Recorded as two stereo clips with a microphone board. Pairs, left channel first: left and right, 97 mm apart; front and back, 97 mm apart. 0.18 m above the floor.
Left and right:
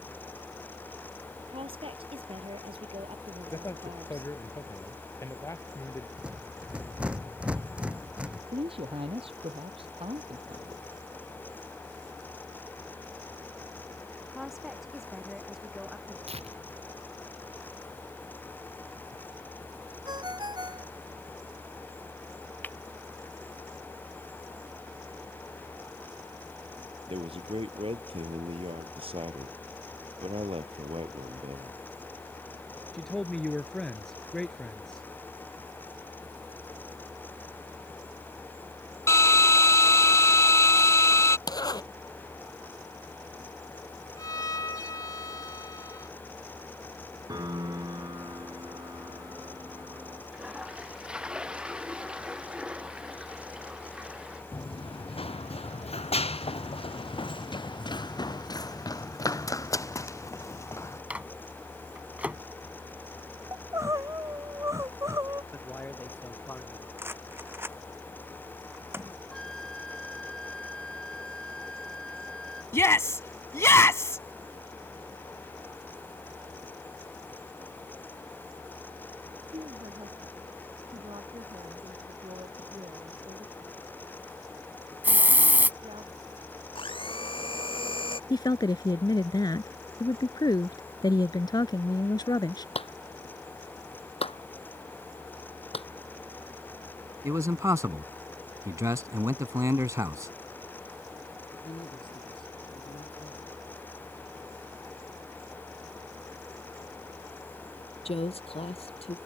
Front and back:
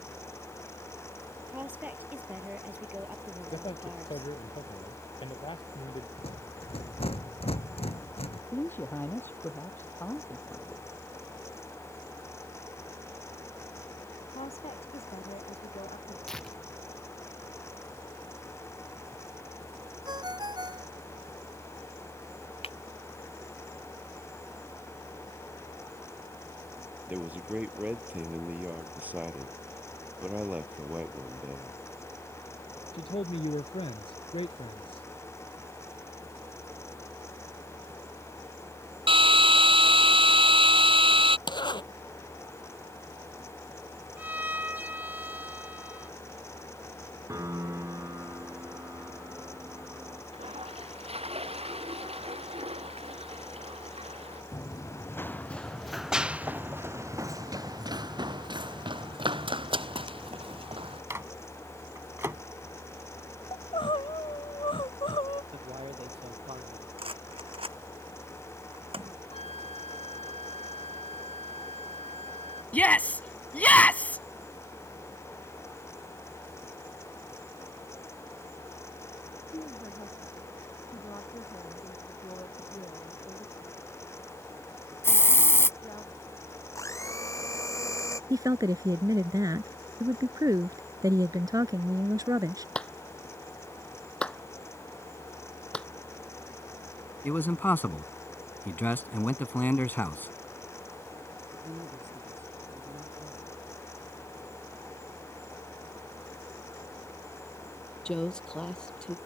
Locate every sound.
1.4 s a woman speaking: 110° right
3.5 s a man speaking: 30° left
6.2 s a rattle: 10° right
8.5 s a man speaking: 70° right
14.2 s a woman speaking: 5° right
16.3 s tearing paper: 85° right
20.1 s a ringtone: 135° right
22.6 s breaking glass: 20° left
27.1 s a man speaking: 105° right
32.9 s a man speaking: 5° left
39.1 s a drill: 150° left
41.5 s a zipper: 40° left
44.2 s a violin: 115° left
47.3 s a piano: 130° right
50.3 s a toilet flushing: 170° right
54.5 s running footsteps: 50° left; by 61.0 s 155° left
61.1 s a microwave: 150° right
63.5 s crying: 30° right
65.5 s a man speaking: 160° left
67.0 s a rattle: 155° right
69.3 s a flute: 5° left
72.7 s a shout: 60° left
79.5 s a woman speaking: 55° right
85.0 s a hiss: 35° right
86.8 s a blender: 60° left
88.3 s a woman speaking: 130° left
92.8 s a clap: 80° left
97.2 s a man speaking: 55° right
101.6 s a man speaking: 115° left
108.0 s a woman speaking: 80° left